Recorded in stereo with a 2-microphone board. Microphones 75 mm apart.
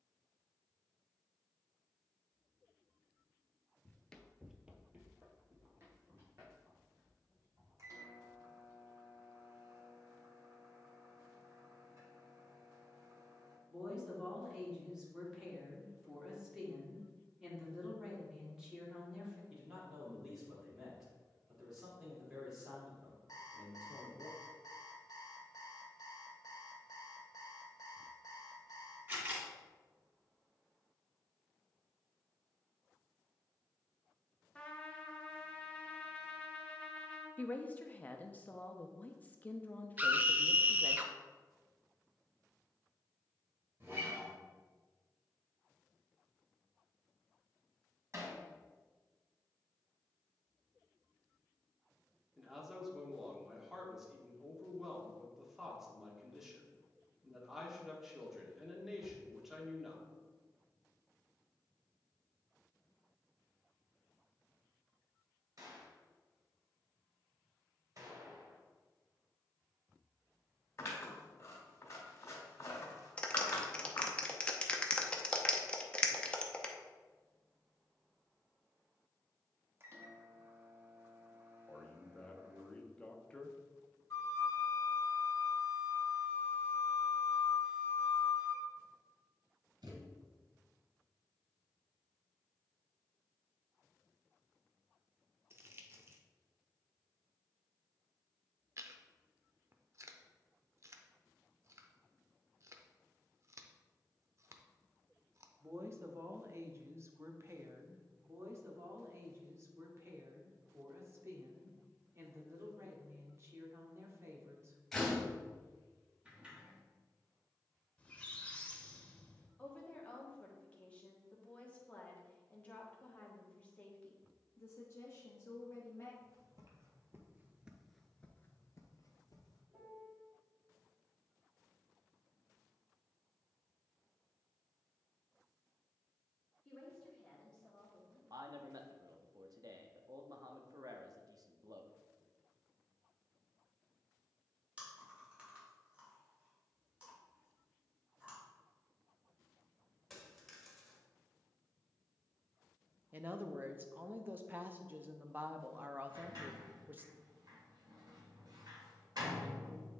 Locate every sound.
3.9 s running footsteps: 25° left (ahead or behind), 0.7 m; by 8.8 s 35° right (ahead or behind), 5 m
7.8 s a microwave: 45° right (ahead or behind), 1.3 m
13.7 s a woman speaking: 10° right (ahead or behind), 2.5 m
19.5 s a man speaking: 10° right (ahead or behind), 2 m
23.3 s an alarm clock: 60° left (ahead or behind), 1.7 m
29.1 s a camera shutter: 25° right (ahead or behind), 2 m
34.5 s a trumpet: 15° left (ahead or behind), 0.8 m
37.4 s a woman speaking: 25° left (ahead or behind), 0.5 m
40.0 s a scream: 25° right (ahead or behind), 0.6 m
43.8 s a guitar: 35° right (ahead or behind), 2 m
48.1 s hammering: 45° right (ahead or behind), 2 m
52.4 s a man speaking: 5° right (ahead or behind), 1.3 m
59.0 s a cupboard door: 75° right (ahead or behind), 1.4 m
65.6 s a gunshot: 55° right (ahead or behind), 2 m
70.8 s scissors: 40° left (ahead or behind), 2 m
73.2 s a clap: 15° left (ahead or behind), 0.7 m
79.8 s a microwave: 30° right (ahead or behind), 0.9 m
81.7 s a man speaking: 15° left (ahead or behind), 0.8 m
84.1 s a flute: 45° left (ahead or behind), 1.6 m
89.8 s a thud: 75° right (ahead or behind), 2 m
95.5 s crumpling: 35° right (ahead or behind), 0.7 m
98.8 s chewing: 45° right (ahead or behind), 0.6 m
105.6 s a woman speaking: 40° right (ahead or behind), 0.8 m
108.2 s a woman speaking: 40° right (ahead or behind), 1.4 m
114.9 s a door slam: centre (ahead or behind), 3 m
116.2 s a sliding door: 15° right (ahead or behind), 1.1 m
118.0 s a squeak: 20° left (ahead or behind), 0.9 m
119.6 s a woman speaking: 20° left (ahead or behind), 1.3 m
124.6 s a woman speaking: 35° left (ahead or behind), 0.9 m
126.2 s footsteps: 55° right (ahead or behind), 1.5 m; by 129.6 s 60° left (ahead or behind), 1.3 m
129.7 s a piano: 30° right (ahead or behind), 1.7 m
136.7 s a woman speaking: 10° left (ahead or behind), 1.5 m
138.3 s a man speaking: 55° right (ahead or behind), 0.7 m
144.8 s chewing: 15° right (ahead or behind), 2.5 m
150.1 s a dropped coin: 5° left (ahead or behind), 1.5 m
153.1 s a woman speaking: 25° right (ahead or behind), 0.5 m
156.1 s a sliding door: 70° right (ahead or behind), 1.5 m